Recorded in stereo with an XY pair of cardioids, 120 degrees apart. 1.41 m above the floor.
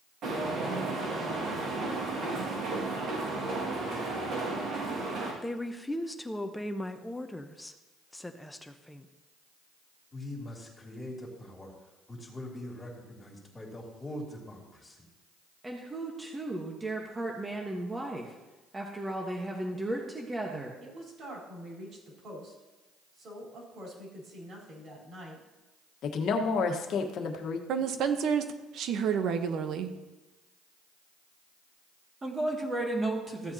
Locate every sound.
0.2 s footsteps: 65° right, 5 m
5.4 s a woman speaking: 10° left, 0.9 m
10.1 s a man speaking: 15° left, 3 m
15.6 s a woman speaking: 15° right, 1.3 m
20.8 s a woman speaking: 50° right, 4.5 m
26.0 s a woman speaking: 60° left, 1.4 m
27.7 s a woman speaking: 65° right, 1.0 m
32.2 s a man speaking: 25° right, 2 m